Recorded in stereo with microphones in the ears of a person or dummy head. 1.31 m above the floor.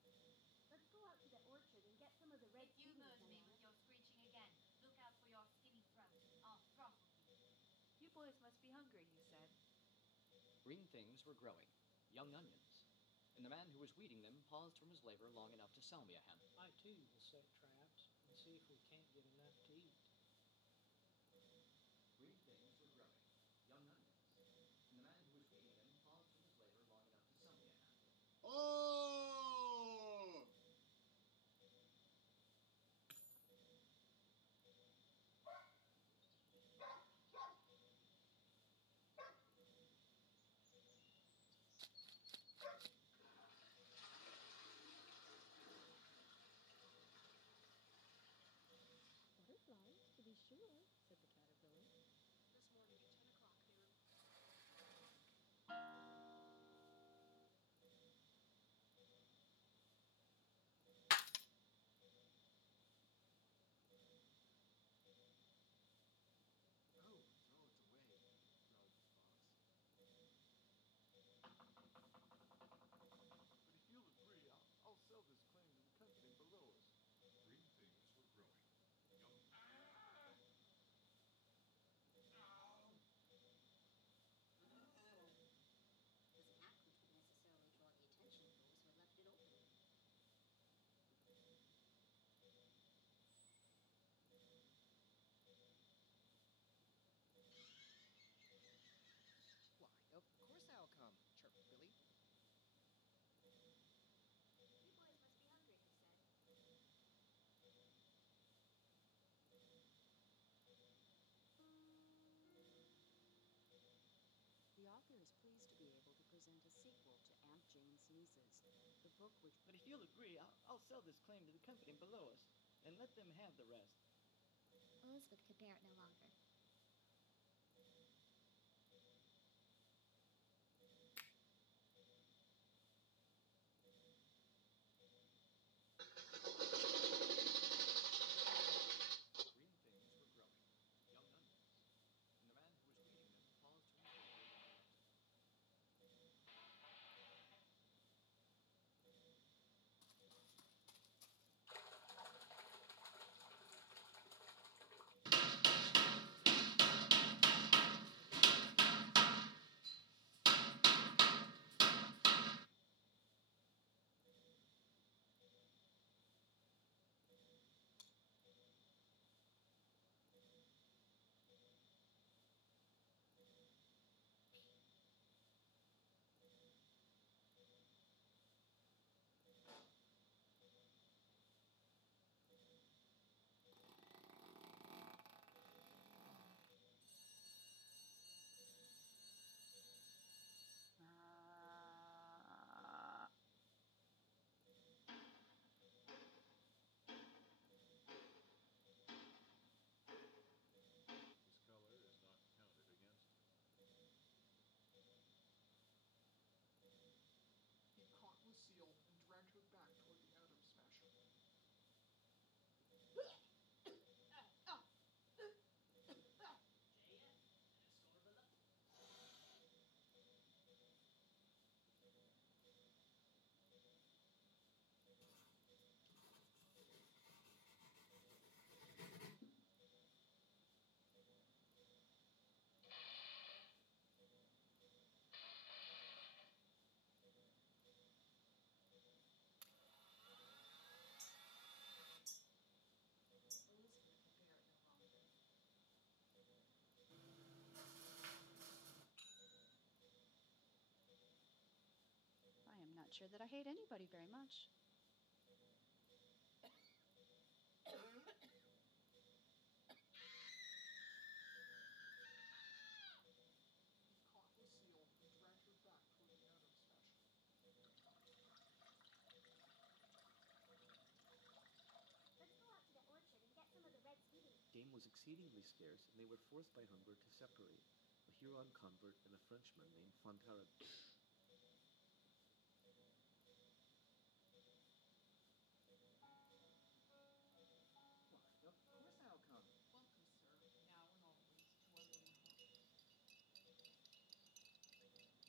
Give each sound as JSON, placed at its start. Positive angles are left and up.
{"t": 0.7, "sound": "a woman speaking", "side_deg": -20, "distance_m": 1.6}
{"t": 2.6, "sound": "a woman speaking", "side_deg": -20, "distance_m": 8.5}
{"t": 8.0, "sound": "a woman speaking", "side_deg": -5, "distance_m": 2.0}
{"t": 10.7, "sound": "a man speaking", "side_deg": 25, "distance_m": 0.8}
{"t": 16.6, "sound": "a man speaking", "side_deg": 20, "distance_m": 1.5}
{"t": 22.2, "sound": "a man speaking", "side_deg": -35, "distance_m": 4.0}
{"t": 28.4, "sound": "a shout", "side_deg": -45, "distance_m": 1.2}
{"t": 33.1, "sound": "a dropped coin", "side_deg": -10, "distance_m": 1.1}
{"t": 35.5, "sound": "a dog barking", "side_deg": 20, "distance_m": 6.5}
{"t": 41.8, "sound": "crumpling", "side_deg": -15, "distance_m": 0.5}
{"t": 43.1, "sound": "a toilet flushing", "side_deg": 50, "distance_m": 4.5}
{"t": 49.4, "sound": "a woman speaking", "side_deg": 30, "distance_m": 0.5}
{"t": 52.5, "sound": "a woman speaking", "side_deg": 80, "distance_m": 3.5}
{"t": 54.0, "sound": "a sliding door", "side_deg": -50, "distance_m": 1.9}
{"t": 55.7, "sound": "a guitar", "side_deg": -10, "distance_m": 4.5}
{"t": 61.1, "sound": "breaking glass", "side_deg": 55, "distance_m": 0.7}
{"t": 67.0, "sound": "a man speaking", "side_deg": 55, "distance_m": 1.6}
{"t": 71.4, "sound": "knocking", "side_deg": -10, "distance_m": 7.5}
{"t": 73.7, "sound": "a man speaking", "side_deg": 10, "distance_m": 1.4}
{"t": 77.4, "sound": "a man speaking", "side_deg": -20, "distance_m": 9.0}
{"t": 79.5, "sound": "a shout", "side_deg": 30, "distance_m": 8.5}
{"t": 86.4, "sound": "a woman speaking", "side_deg": 65, "distance_m": 3.5}
{"t": 93.3, "sound": "a squeak", "side_deg": -20, "distance_m": 5.5}
{"t": 97.5, "sound": "a bird", "side_deg": 55, "distance_m": 1.6}
{"t": 99.8, "sound": "a man speaking", "side_deg": 70, "distance_m": 0.6}
{"t": 104.8, "sound": "a woman speaking", "side_deg": 75, "distance_m": 4.5}
{"t": 111.6, "sound": "a piano", "side_deg": 45, "distance_m": 2.5}
{"t": 114.8, "sound": "a woman speaking", "side_deg": 55, "distance_m": 0.6}
{"t": 119.7, "sound": "a man speaking", "side_deg": 25, "distance_m": 1.1}
{"t": 125.0, "sound": "a woman speaking", "side_deg": -50, "distance_m": 0.8}
{"t": 131.2, "sound": "a finger snap", "side_deg": 20, "distance_m": 0.6}
{"t": 136.0, "sound": "a drill", "side_deg": -50, "distance_m": 1.2}
{"t": 139.5, "sound": "a man speaking", "side_deg": 40, "distance_m": 1.8}
{"t": 144.0, "sound": "dishes clattering", "side_deg": 20, "distance_m": 0.7}
{"t": 150.0, "sound": "running footsteps", "side_deg": 50, "distance_m": 2.0}
{"t": 151.7, "sound": "a splash", "side_deg": 20, "distance_m": 0.7}
{"t": 155.2, "sound": "hammering", "side_deg": -15, "distance_m": 0.8}
{"t": 168.0, "sound": "chewing", "side_deg": 45, "distance_m": 1.8}
{"t": 174.5, "sound": "whispering", "side_deg": 15, "distance_m": 2.5}
{"t": 179.7, "sound": "a pop", "side_deg": 10, "distance_m": 2.0}
{"t": 183.7, "sound": "a zipper", "side_deg": -25, "distance_m": 1.0}
{"t": 187.0, "sound": "a bell", "side_deg": 10, "distance_m": 8.5}
{"t": 191.0, "sound": "frying", "side_deg": -5, "distance_m": 0.7}
{"t": 195.1, "sound": "ticking", "side_deg": 70, "distance_m": 1.4}
{"t": 201.4, "sound": "a man speaking", "side_deg": 25, "distance_m": 0.9}
{"t": 208.0, "sound": "a woman speaking", "side_deg": -15, "distance_m": 3.0}
{"t": 213.2, "sound": "a shout", "side_deg": -15, "distance_m": 1.9}
{"t": 216.9, "sound": "a man speaking", "side_deg": 60, "distance_m": 4.5}
{"t": 218.5, "sound": "a hiss", "side_deg": 50, "distance_m": 2.5}
{"t": 225.2, "sound": "writing", "side_deg": 70, "distance_m": 4.5}
{"t": 229.4, "sound": "a thud", "side_deg": 55, "distance_m": 4.0}
{"t": 232.8, "sound": "dishes clattering", "side_deg": 65, "distance_m": 1.5}
{"t": 239.6, "sound": "a blender", "side_deg": -40, "distance_m": 1.7}
{"t": 241.2, "sound": "hammering", "side_deg": -5, "distance_m": 2.5}
{"t": 243.7, "sound": "a woman speaking", "side_deg": 60, "distance_m": 5.0}
{"t": 247.1, "sound": "chewing", "side_deg": -50, "distance_m": 2.0}
{"t": 249.2, "sound": "a bell", "side_deg": 5, "distance_m": 2.0}
{"t": 252.7, "sound": "a woman speaking", "side_deg": -5, "distance_m": 0.5}
{"t": 256.6, "sound": "a cough", "side_deg": -20, "distance_m": 0.5}
{"t": 260.1, "sound": "a scream", "side_deg": 45, "distance_m": 3.5}
{"t": 264.1, "sound": "a woman speaking", "side_deg": 20, "distance_m": 4.0}
{"t": 267.8, "sound": "a running tap", "side_deg": 40, "distance_m": 1.9}
{"t": 272.4, "sound": "a woman speaking", "side_deg": 5, "distance_m": 3.5}
{"t": 274.7, "sound": "a man speaking", "side_deg": -75, "distance_m": 0.6}
{"t": 280.8, "sound": "breathing", "side_deg": -10, "distance_m": 6.5}
{"t": 286.2, "sound": "a piano", "side_deg": 20, "distance_m": 3.5}
{"t": 288.3, "sound": "a man speaking", "side_deg": 80, "distance_m": 1.5}
{"t": 289.9, "sound": "a woman speaking", "side_deg": 25, "distance_m": 6.0}
{"t": 291.6, "sound": "cutlery clinking", "side_deg": -50, "distance_m": 1.5}